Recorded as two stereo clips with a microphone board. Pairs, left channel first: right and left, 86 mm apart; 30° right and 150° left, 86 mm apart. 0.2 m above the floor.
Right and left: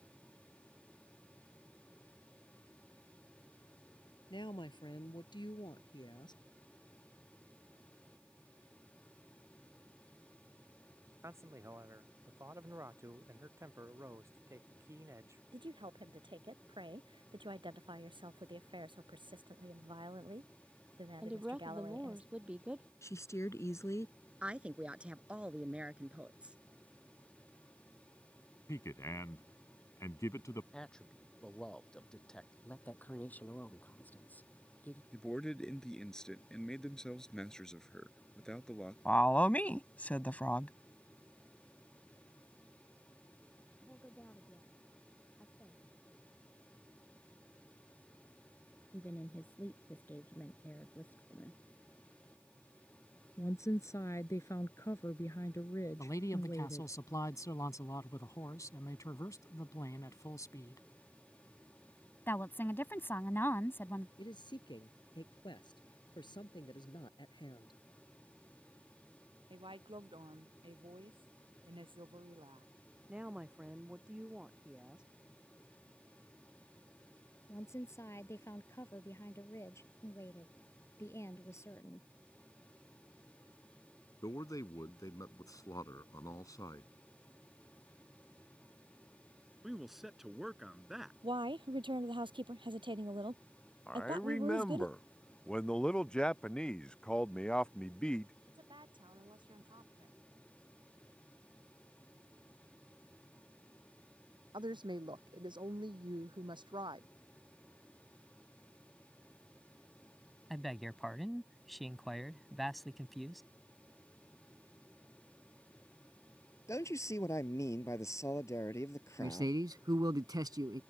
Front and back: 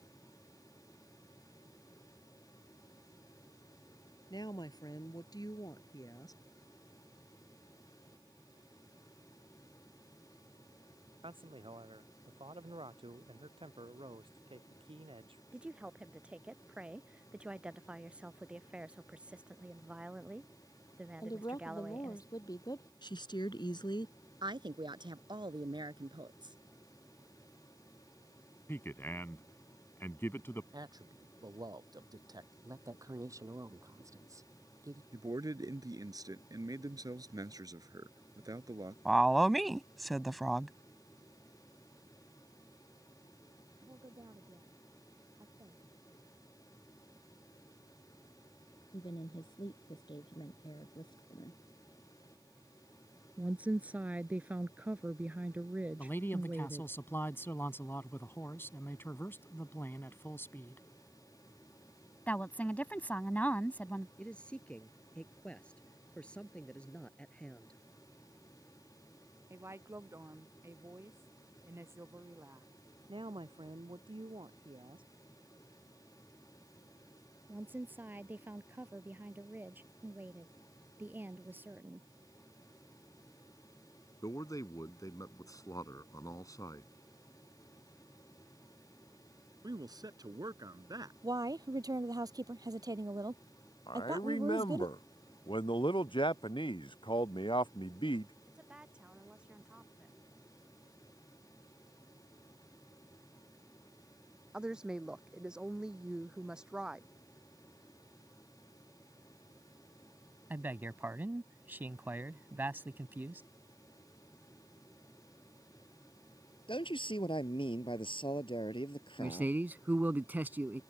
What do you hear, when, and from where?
4.3 s a woman speaking: 70° right
11.2 s a man speaking: 145° left
15.5 s a woman speaking: 70° left
21.2 s a woman speaking: 15° left
23.0 s a woman speaking: 40° right
24.4 s a woman speaking: 165° left
28.7 s a man speaking: 75° right
30.7 s a man speaking: 170° right
32.6 s a woman speaking: 160° right
35.1 s a man speaking: 170° right
39.0 s a woman speaking: 120° right
43.8 s a woman speaking: 165° right
48.9 s a woman speaking: 25° right
53.4 s a woman speaking: 140° right
56.0 s a man speaking: 80° right
62.3 s a woman speaking: 80° right
64.2 s a man speaking: 110° right
69.5 s a woman speaking: 90° left
73.1 s a woman speaking: 170° left
77.5 s a woman speaking: 145° right
84.2 s a man speaking: 60° right
89.6 s a man speaking: 175° left
91.2 s a woman speaking: 105° left
93.9 s a man speaking: 10° right
98.5 s a woman speaking: 70° left
104.5 s a woman speaking: 65° left
110.5 s a man speaking: 175° right
116.7 s a man speaking: 40° right
119.2 s a man speaking: 85° left